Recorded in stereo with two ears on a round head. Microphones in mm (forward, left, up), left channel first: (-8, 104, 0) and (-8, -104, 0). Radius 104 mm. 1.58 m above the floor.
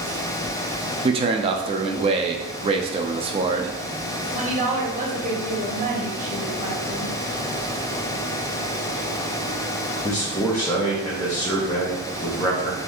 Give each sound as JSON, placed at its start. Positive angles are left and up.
{"t": 1.0, "sound": "a man speaking", "side_deg": -20, "distance_m": 0.5}
{"t": 4.3, "sound": "a woman speaking", "side_deg": -35, "distance_m": 1.8}
{"t": 10.0, "sound": "a man speaking", "side_deg": 15, "distance_m": 0.9}